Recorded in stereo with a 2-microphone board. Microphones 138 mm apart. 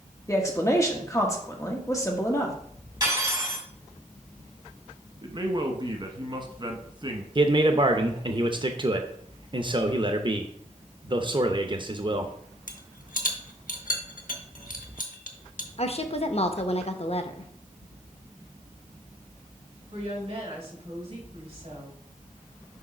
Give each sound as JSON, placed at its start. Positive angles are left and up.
{"t": 0.3, "sound": "a woman speaking", "side_deg": 20, "distance_m": 1.3}
{"t": 3.0, "sound": "cutlery clinking", "side_deg": -30, "distance_m": 4.0}
{"t": 5.2, "sound": "a man speaking", "side_deg": -35, "distance_m": 1.0}
{"t": 7.3, "sound": "a man speaking", "side_deg": -35, "distance_m": 0.5}
{"t": 12.7, "sound": "a rattle", "side_deg": 80, "distance_m": 0.9}
{"t": 15.8, "sound": "a woman speaking", "side_deg": 50, "distance_m": 0.7}
{"t": 19.9, "sound": "a woman speaking", "side_deg": -40, "distance_m": 3.0}